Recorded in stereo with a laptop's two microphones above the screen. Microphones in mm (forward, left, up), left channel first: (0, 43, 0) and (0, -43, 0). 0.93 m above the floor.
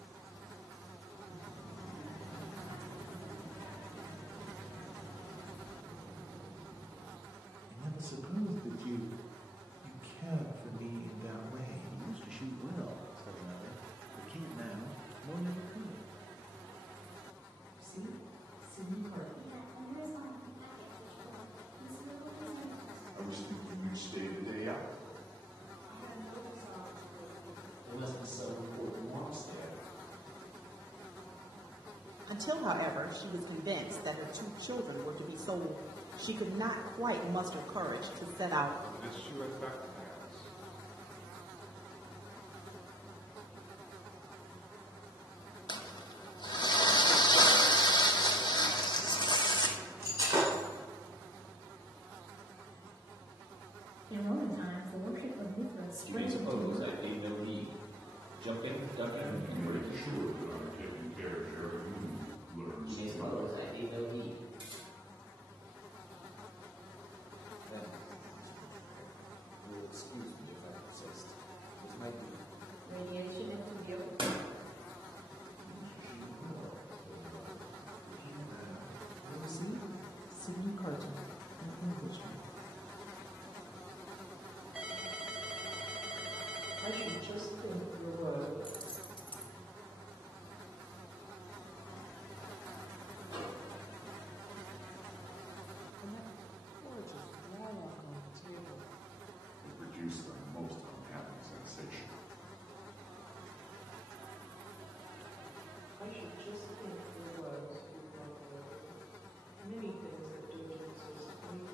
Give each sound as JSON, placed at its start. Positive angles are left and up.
{"t": 1.2, "sound": "a child speaking", "side_deg": -70, "distance_m": 1.8}
{"t": 7.7, "sound": "a man speaking", "side_deg": -30, "distance_m": 1.0}
{"t": 11.9, "sound": "a man speaking", "side_deg": -10, "distance_m": 0.6}
{"t": 17.8, "sound": "a woman speaking", "side_deg": -75, "distance_m": 3.5}
{"t": 19.4, "sound": "a woman speaking", "side_deg": -80, "distance_m": 2.5}
{"t": 23.1, "sound": "a man speaking", "side_deg": -55, "distance_m": 2.0}
{"t": 25.9, "sound": "a woman speaking", "side_deg": -50, "distance_m": 1.9}
{"t": 27.8, "sound": "a woman speaking", "side_deg": -80, "distance_m": 3.0}
{"t": 32.3, "sound": "a woman speaking", "side_deg": -50, "distance_m": 0.6}
{"t": 38.8, "sound": "a man speaking", "side_deg": 10, "distance_m": 1.0}
{"t": 45.7, "sound": "crumpling", "side_deg": 60, "distance_m": 0.6}
{"t": 50.0, "sound": "breaking glass", "side_deg": -45, "distance_m": 2.5}
{"t": 54.1, "sound": "a woman speaking", "side_deg": -40, "distance_m": 0.9}
{"t": 56.1, "sound": "a man speaking", "side_deg": -70, "distance_m": 1.4}
{"t": 59.2, "sound": "a man speaking", "side_deg": -5, "distance_m": 3.0}
{"t": 62.9, "sound": "a man speaking", "side_deg": -55, "distance_m": 3.0}
{"t": 64.6, "sound": "a camera shutter", "side_deg": -75, "distance_m": 2.5}
{"t": 67.7, "sound": "a man speaking", "side_deg": 40, "distance_m": 1.0}
{"t": 72.9, "sound": "a woman speaking", "side_deg": -25, "distance_m": 1.6}
{"t": 74.2, "sound": "a door slam", "side_deg": -80, "distance_m": 1.8}
{"t": 75.6, "sound": "a man speaking", "side_deg": -50, "distance_m": 1.9}
{"t": 79.4, "sound": "a woman speaking", "side_deg": 50, "distance_m": 0.7}
{"t": 84.8, "sound": "a ringtone", "side_deg": -10, "distance_m": 0.7}
{"t": 86.8, "sound": "a woman speaking", "side_deg": -70, "distance_m": 2.0}
{"t": 88.6, "sound": "keys jangling", "side_deg": 70, "distance_m": 0.7}
{"t": 93.3, "sound": "a microwave", "side_deg": -65, "distance_m": 1.4}
{"t": 96.0, "sound": "a woman speaking", "side_deg": 35, "distance_m": 0.8}
{"t": 99.6, "sound": "a man speaking", "side_deg": -15, "distance_m": 1.5}
{"t": 106.0, "sound": "a woman speaking", "side_deg": -15, "distance_m": 2.5}